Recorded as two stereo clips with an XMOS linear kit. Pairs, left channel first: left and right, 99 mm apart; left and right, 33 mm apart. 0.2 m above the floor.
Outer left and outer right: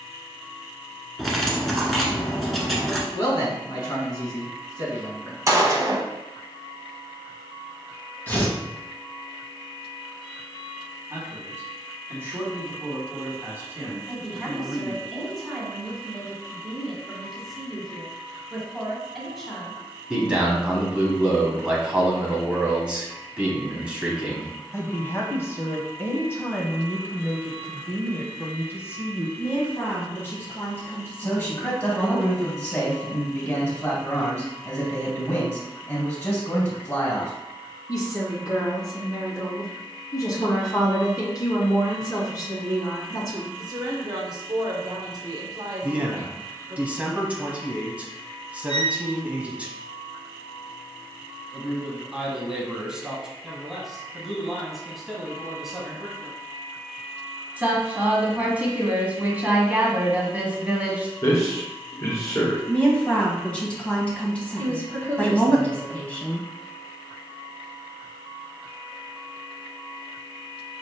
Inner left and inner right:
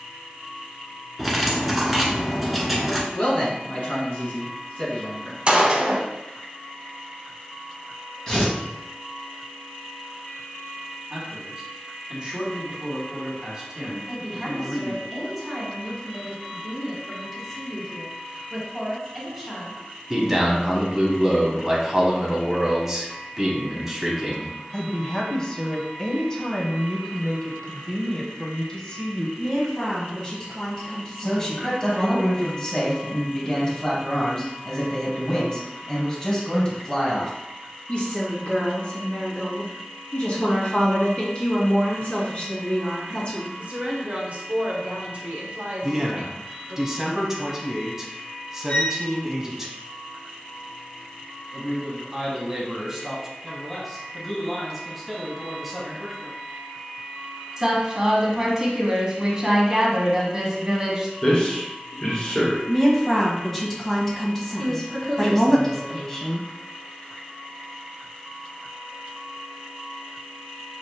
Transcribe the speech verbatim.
Well then, my charming Zizi, said the Emperor. Afterwards, and shortly before a quarter past ten, I'd be happy, sir, at any time when you permit it convenient for me to see you here, with Horace and the child. Deep down on the blue globe, like hollow metal worlds, beam and shrieking. I'd be happy, sir, at any time when you can make it convenient for me to see you. Nan frowned when she was called to come to see So she crept up on the roof of the safe and began to flap her arms as if they had been wings, and was just going to fly off. You silly girl, said Marigold. You just want our father to think you are more unselfish than we are. That's what you... To surrender on the score of gallantry implies... Vienna, December twenty-eighth, seventeen eighty-two. The group of idle laborers stopped. Nevertheless, the blue lines came steadily toward the southern earthwork. Such are the particulars which I gathered of this village. This is Sir. Mian frowned when she declined to come to supper. He was precocious but a moment... in dissipation.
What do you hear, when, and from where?
1.2 s cutlery clinking: centre (ahead or behind), 1.3 m
3.1 s a man speaking: 45° left (ahead or behind), 2.5 m
5.5 s a gunshot: 35° right (ahead or behind), 0.8 m
8.3 s tearing paper: 20° left (ahead or behind), 1.6 m
11.1 s a man speaking: 20° right (ahead or behind), 1.7 m
14.1 s a woman speaking: centre (ahead or behind), 1.8 m
20.1 s a man speaking: 10° right (ahead or behind), 1.3 m
24.7 s a woman speaking: 25° left (ahead or behind), 1.2 m
29.4 s a woman speaking: 25° left (ahead or behind), 1.3 m
31.2 s a man speaking: 25° left (ahead or behind), 2.5 m
37.9 s a woman speaking: 40° left (ahead or behind), 2.0 m
43.6 s a woman speaking: 45° right (ahead or behind), 1.6 m
45.8 s a man speaking: 15° right (ahead or behind), 1.0 m
48.7 s a violin: 50° left (ahead or behind), 1.8 m
51.5 s a man speaking: 5° right (ahead or behind), 1.2 m
53.4 s a man speaking: centre (ahead or behind), 1.1 m
57.6 s a woman speaking: 15° right (ahead or behind), 1.2 m
61.2 s a man speaking: 30° left (ahead or behind), 2 m
62.7 s a woman speaking: 10° left (ahead or behind), 1.4 m
64.6 s a woman speaking: 15° left (ahead or behind), 1.1 m